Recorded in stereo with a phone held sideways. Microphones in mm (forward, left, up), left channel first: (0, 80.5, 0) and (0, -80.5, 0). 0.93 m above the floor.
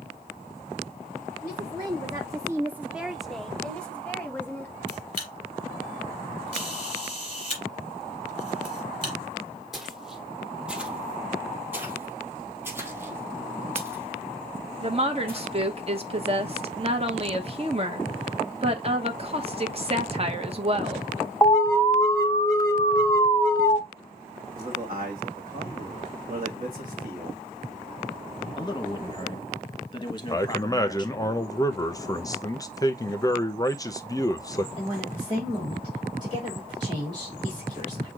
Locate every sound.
1.4 s a woman speaking: 20° right (ahead or behind), 1.1 m; by 4.8 s 10° left (ahead or behind), 1.8 m
4.9 s a camera shutter: 30° right (ahead or behind), 2.5 m
9.7 s footsteps: centre (ahead or behind), 1.3 m; by 15.5 s 15° right (ahead or behind), 2 m
14.8 s a woman speaking: 40° right (ahead or behind), 0.9 m
21.4 s an alarm: 20° left (ahead or behind), 0.9 m
24.6 s a man speaking: 55° right (ahead or behind), 1.5 m
28.6 s a man speaking: 30° left (ahead or behind), 1.0 m
30.3 s a man speaking: 20° left (ahead or behind), 0.6 m
34.8 s a woman speaking: 30° right (ahead or behind), 2.5 m